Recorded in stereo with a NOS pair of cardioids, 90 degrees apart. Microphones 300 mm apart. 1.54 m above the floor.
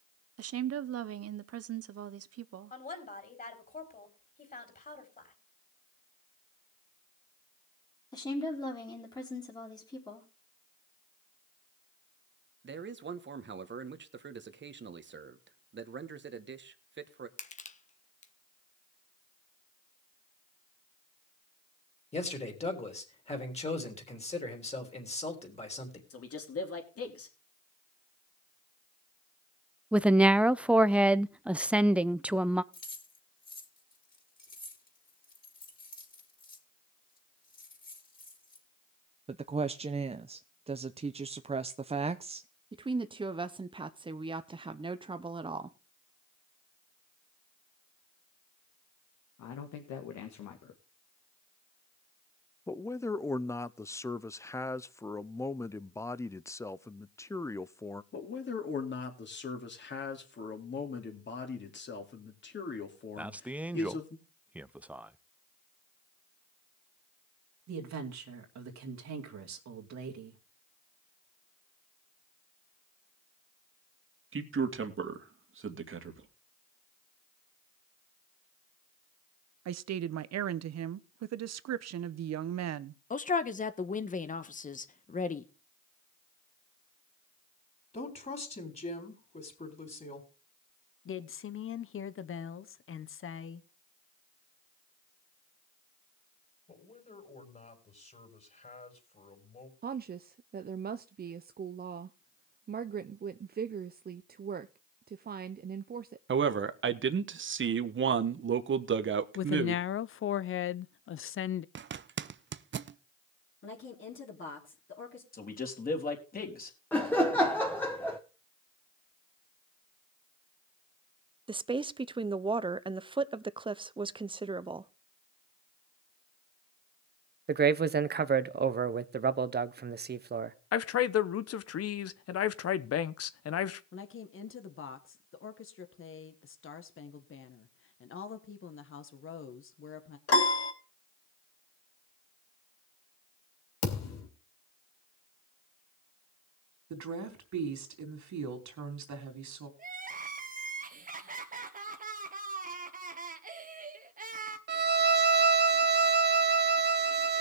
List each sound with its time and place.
0.4 s a woman speaking: 55° right, 0.8 m
2.7 s a woman speaking: 30° left, 4.5 m
8.1 s a woman speaking: 15° left, 3 m
12.6 s a man speaking: 40° right, 1.4 m
17.4 s crushing: 25° left, 1.3 m
22.1 s a man speaking: 20° left, 3.5 m
26.1 s a man speaking: 50° left, 3.5 m
29.9 s a woman speaking: 5° right, 0.6 m
32.7 s keys jangling: 30° left, 4 m
39.3 s a woman speaking: 20° right, 0.7 m
42.7 s a woman speaking: 15° right, 0.7 m
49.4 s a man speaking: 70° left, 1.7 m
52.7 s a man speaking: 10° left, 0.6 m
58.1 s a man speaking: 35° left, 2.5 m
63.2 s a man speaking: 5° right, 0.7 m
67.7 s a woman speaking: 65° right, 2.5 m
74.3 s a man speaking: 45° right, 2 m
79.7 s a woman speaking: 60° right, 0.9 m
83.1 s a man speaking: 25° left, 1.2 m
87.9 s a woman speaking: 25° left, 4 m
91.0 s a woman speaking: 45° left, 1.0 m
96.7 s a man speaking: 30° left, 4.5 m
99.8 s a woman speaking: 30° right, 0.6 m
106.3 s a man speaking: 40° right, 1.1 m
109.3 s a woman speaking: 45° left, 0.6 m
111.8 s a zipper: 40° right, 0.7 m
113.6 s a woman speaking: 40° left, 3.5 m
115.3 s a man speaking: 30° left, 3.5 m
116.9 s laughter: 5° left, 1.4 m
121.5 s a woman speaking: 15° right, 0.7 m
127.5 s a man speaking: 35° right, 0.9 m
130.7 s a man speaking: 55° left, 0.9 m
133.9 s a woman speaking: 45° left, 1.5 m
140.3 s a piano: 50° left, 3.5 m
143.8 s a thud: 65° left, 3.5 m
146.9 s a woman speaking: 70° right, 3.5 m
149.8 s crying: 25° right, 1.6 m
154.7 s a violin: 35° right, 0.7 m